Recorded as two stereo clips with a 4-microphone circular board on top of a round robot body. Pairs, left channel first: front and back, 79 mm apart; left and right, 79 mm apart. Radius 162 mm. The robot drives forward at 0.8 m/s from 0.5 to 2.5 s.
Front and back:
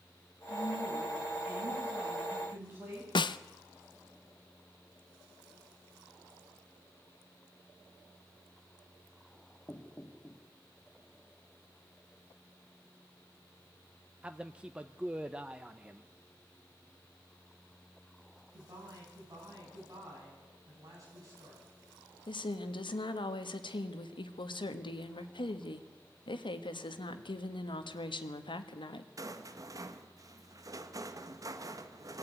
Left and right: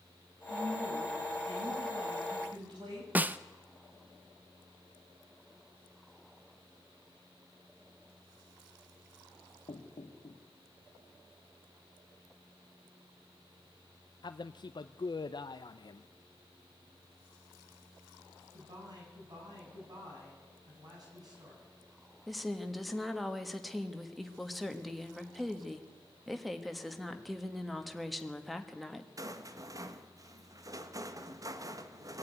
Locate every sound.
0.5 s a woman speaking: 105° right, 7.5 m; by 3.0 s 115° right, 8 m
3.1 s a snare drum: 20° right, 0.6 m
9.7 s knocking: 75° left, 1.9 m
14.2 s a man speaking: 105° left, 0.8 m
18.5 s a man speaking: 130° right, 10 m
22.3 s a woman speaking: straight ahead, 1.5 m
29.2 s a rattle: 135° right, 1.1 m